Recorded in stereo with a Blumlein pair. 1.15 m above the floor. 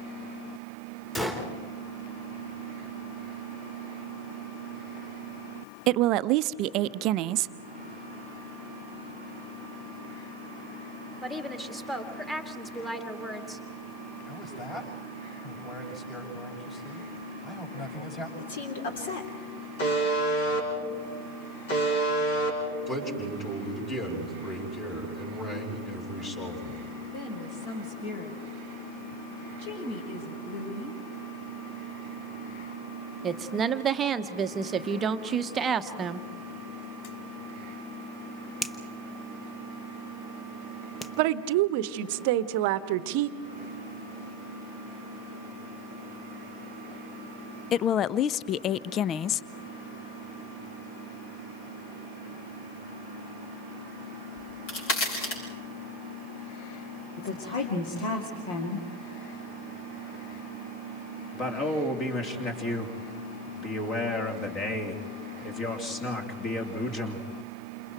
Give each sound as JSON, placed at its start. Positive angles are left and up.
{"t": 1.1, "sound": "a gunshot", "azimuth_deg": 15, "distance_m": 3.0}
{"t": 5.9, "sound": "a woman speaking", "azimuth_deg": -40, "distance_m": 0.7}
{"t": 11.2, "sound": "a woman speaking", "azimuth_deg": 10, "distance_m": 2.5}
{"t": 14.2, "sound": "a man speaking", "azimuth_deg": 30, "distance_m": 6.0}
{"t": 18.4, "sound": "a woman speaking", "azimuth_deg": 55, "distance_m": 3.0}
{"t": 19.8, "sound": "a buzzer", "azimuth_deg": 60, "distance_m": 6.0}
{"t": 22.9, "sound": "a man speaking", "azimuth_deg": 30, "distance_m": 5.5}
{"t": 27.1, "sound": "a woman speaking", "azimuth_deg": 45, "distance_m": 5.0}
{"t": 33.2, "sound": "a woman speaking", "azimuth_deg": -20, "distance_m": 1.0}
{"t": 38.6, "sound": "a finger snap", "azimuth_deg": 10, "distance_m": 1.0}
{"t": 41.2, "sound": "a woman speaking", "azimuth_deg": -50, "distance_m": 0.9}
{"t": 47.7, "sound": "a woman speaking", "azimuth_deg": 30, "distance_m": 0.5}
{"t": 54.4, "sound": "a crack", "azimuth_deg": 50, "distance_m": 6.0}
{"t": 57.2, "sound": "a woman speaking", "azimuth_deg": 50, "distance_m": 2.5}
{"t": 61.3, "sound": "a man speaking", "azimuth_deg": 30, "distance_m": 3.0}